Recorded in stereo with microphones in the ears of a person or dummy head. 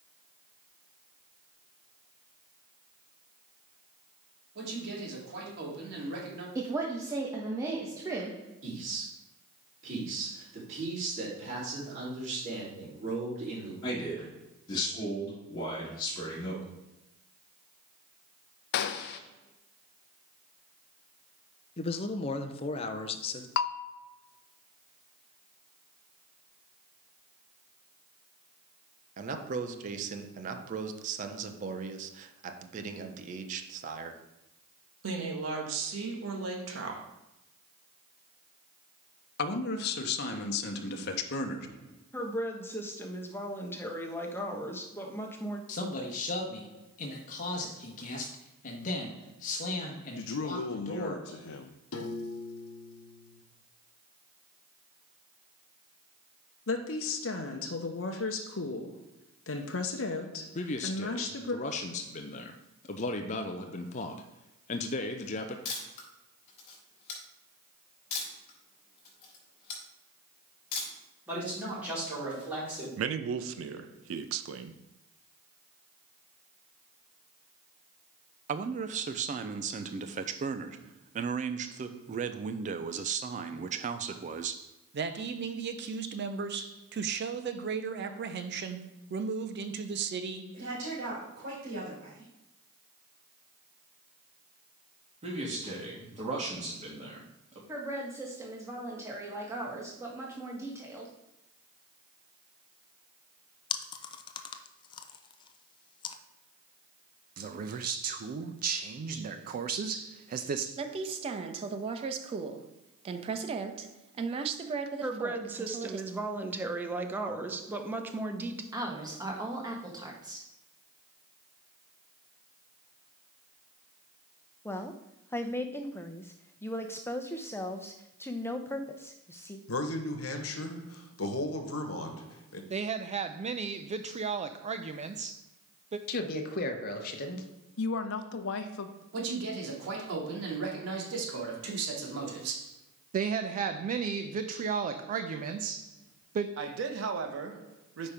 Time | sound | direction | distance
4.5 | a man speaking | 65° right (ahead or behind) | 3 m
6.5 | a woman speaking | 20° right (ahead or behind) | 1.0 m
8.6 | a man speaking | 40° right (ahead or behind) | 3.5 m
13.8 | a man speaking | 25° left (ahead or behind) | 2.5 m
18.7 | a gunshot | 60° left (ahead or behind) | 0.5 m
21.8 | a man speaking | 30° left (ahead or behind) | 0.8 m
23.6 | a bell | 50° left (ahead or behind) | 0.5 m
29.2 | a man speaking | 50° right (ahead or behind) | 1.0 m
35.0 | a woman speaking | 75° right (ahead or behind) | 1.8 m
39.4 | a man speaking | 55° left (ahead or behind) | 1.1 m
42.1 | a woman speaking | 10° left (ahead or behind) | 1.2 m
45.7 | a man speaking | 50° left (ahead or behind) | 1.3 m
50.2 | a man speaking | 80° left | 0.6 m
51.9 | a piano | 80° left | 1.1 m
56.7 | a woman speaking | 65° left (ahead or behind) | 0.8 m
60.5 | a man speaking | 35° left (ahead or behind) | 0.5 m
65.7 | a camera shutter | 40° left (ahead or behind) | 3.5 m
71.3 | a man speaking | 10° right (ahead or behind) | 4.5 m
73.0 | a man speaking | 80° right | 0.7 m
78.5 | a man speaking | 40° right (ahead or behind) | 0.6 m
84.9 | a man speaking | 55° right (ahead or behind) | 0.8 m
90.5 | a woman speaking | 80° right | 4.5 m
95.2 | a man speaking | 35° right (ahead or behind) | 2.5 m
97.7 | a woman speaking | 15° right (ahead or behind) | 1.8 m
103.7 | chewing | 25° left (ahead or behind) | 0.6 m
107.4 | a man speaking | 45° right (ahead or behind) | 0.6 m
110.8 | a woman speaking | 35° right (ahead or behind) | 0.9 m
115.0 | a woman speaking | 10° right (ahead or behind) | 0.9 m
118.7 | a woman speaking | 20° right (ahead or behind) | 1.6 m
124.7 | a woman speaking | 15° left (ahead or behind) | 0.7 m
129.7 | a man speaking | 70° left (ahead or behind) | 1.4 m
132.7 | a woman speaking | 35° right (ahead or behind) | 0.6 m
136.1 | a man speaking | 50° left (ahead or behind) | 1.1 m
137.8 | a woman speaking | 80° left | 0.7 m
139.1 | a man speaking | 85° right | 2.5 m
143.1 | a woman speaking | 45° right (ahead or behind) | 0.5 m
146.6 | a man speaking | 75° right (ahead or behind) | 1.0 m